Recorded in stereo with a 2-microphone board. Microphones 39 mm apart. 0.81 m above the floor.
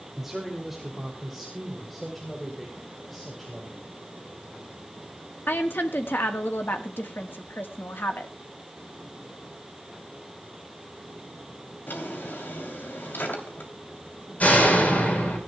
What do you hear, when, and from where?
0.2 s a man speaking: 10° right (ahead or behind), 2.5 m; by 3.9 s centre (ahead or behind), 4.5 m
5.5 s a woman speaking: 65° left (ahead or behind), 1.3 m
11.9 s a drawer: 75° left (ahead or behind), 3 m
14.4 s a door slam: 45° left (ahead or behind), 4.5 m